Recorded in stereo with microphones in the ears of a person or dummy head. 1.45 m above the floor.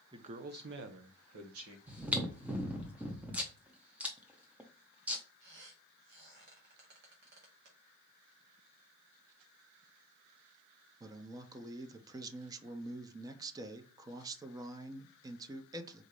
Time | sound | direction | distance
0.1 | a man speaking | 25° right (ahead or behind) | 0.6 m
1.9 | chewing | 5° right (ahead or behind) | 0.7 m
5.4 | a squeak | 55° right (ahead or behind) | 1.4 m
11.0 | a man speaking | 20° right (ahead or behind) | 0.8 m